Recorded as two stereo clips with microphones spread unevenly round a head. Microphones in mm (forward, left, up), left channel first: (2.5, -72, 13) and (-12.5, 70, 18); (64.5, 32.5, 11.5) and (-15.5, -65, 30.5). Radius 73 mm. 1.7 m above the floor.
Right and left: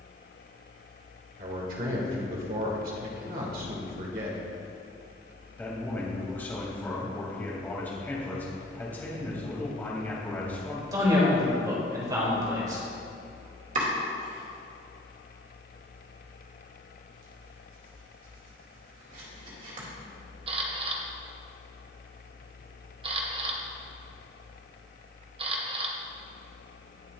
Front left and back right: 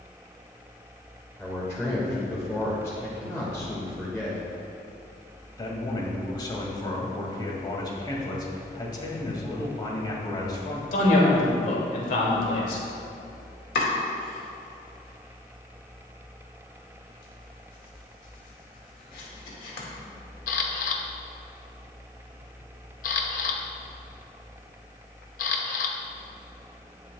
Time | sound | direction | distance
1.4 | a man speaking | 125° left | 2 m
5.6 | a man speaking | 5° right | 3 m
10.9 | a man speaking | 30° left | 3 m
13.8 | chopping | 60° left | 2.5 m
20.5 | a camera shutter | 50° left | 0.9 m